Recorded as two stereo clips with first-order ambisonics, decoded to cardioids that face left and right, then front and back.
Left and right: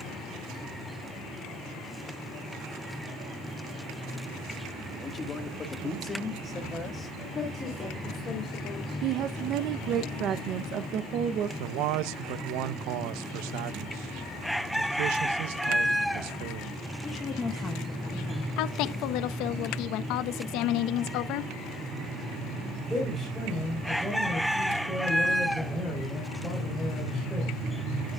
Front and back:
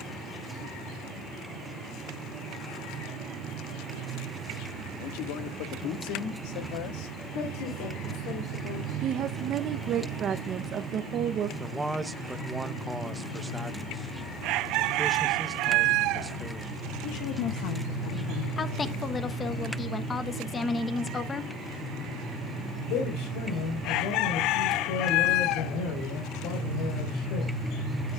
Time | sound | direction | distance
5.0 | a man speaking | 15° left | 1.6 m
7.3 | a woman speaking | 25° left | 3 m
9.0 | a woman speaking | 130° right | 0.6 m
11.6 | a man speaking | 95° right | 0.7 m
17.0 | a woman speaking | 25° left | 1.0 m
18.6 | a woman speaking | 70° left | 0.9 m
22.8 | a man speaking | 5° right | 4 m